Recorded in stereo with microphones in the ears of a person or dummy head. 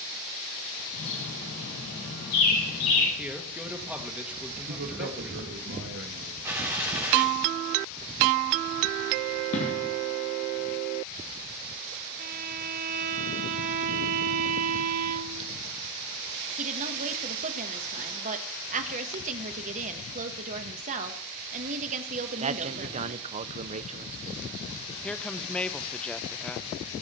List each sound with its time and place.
1.0 s a bird: 80° left, 5 m
3.2 s a man speaking: 5° right (ahead or behind), 1.6 m
4.7 s a man speaking: 60° right (ahead or behind), 2 m
6.4 s a gunshot: 15° right (ahead or behind), 3 m
9.5 s an explosion: 35° left (ahead or behind), 2 m
12.2 s a violin: 45° right (ahead or behind), 0.6 m
16.6 s a woman speaking: 40° right (ahead or behind), 1.4 m
22.4 s a man speaking: 30° right (ahead or behind), 0.5 m
25.0 s a woman speaking: 5° left (ahead or behind), 0.6 m